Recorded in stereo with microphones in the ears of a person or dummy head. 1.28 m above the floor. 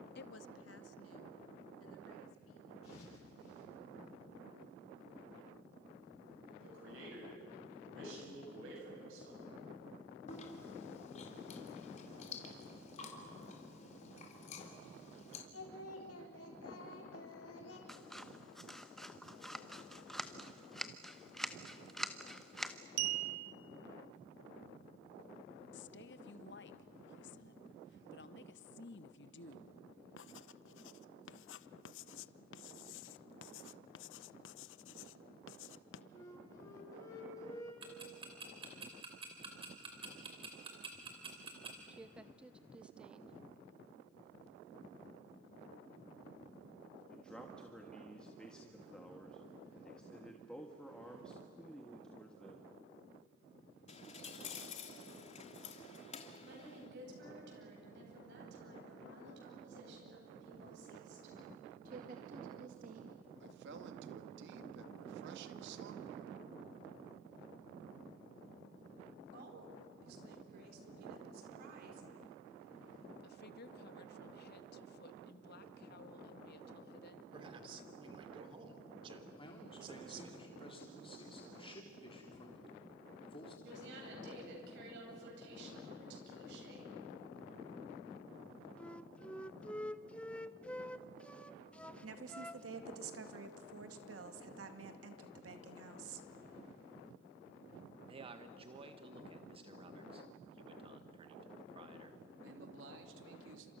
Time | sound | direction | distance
0.1 | a woman speaking | 50° left (ahead or behind) | 0.5 m
2.8 | a thud | 40° left (ahead or behind) | 8.5 m
6.6 | a man speaking | 75° right (ahead or behind) | 7.5 m
10.3 | chewing | 45° left (ahead or behind) | 3.5 m
15.5 | singing | 80° left | 3.5 m
17.9 | scissors | 5° right (ahead or behind) | 0.9 m
23.0 | a clink | 50° right (ahead or behind) | 0.6 m
25.7 | a woman speaking | 60° left (ahead or behind) | 0.9 m
30.2 | writing | 80° left | 0.7 m
36.1 | a flute | 25° left (ahead or behind) | 7.5 m
37.8 | ticking | 35° right (ahead or behind) | 3 m
41.9 | a woman speaking | 10° right (ahead or behind) | 0.7 m
47.1 | a man speaking | 5° left (ahead or behind) | 1.7 m
53.9 | a dropped coin | 30° left (ahead or behind) | 1.3 m
56.4 | a woman speaking | 65° right (ahead or behind) | 9.5 m
61.9 | a woman speaking | 50° right (ahead or behind) | 1.6 m
63.4 | a man speaking | 65° right (ahead or behind) | 2 m
69.3 | a woman speaking | 55° right (ahead or behind) | 4 m
73.2 | a woman speaking | 65° left (ahead or behind) | 1.5 m
77.3 | a man speaking | 25° right (ahead or behind) | 3 m
79.4 | a man speaking | 20° left (ahead or behind) | 3.5 m
83.7 | a woman speaking | 65° right (ahead or behind) | 8 m
88.8 | a flute | 10° left (ahead or behind) | 0.6 m
92.0 | a woman speaking | 80° right | 2.5 m
98.1 | a man speaking | 35° right (ahead or behind) | 1.5 m
102.4 | a man speaking | 70° right (ahead or behind) | 3 m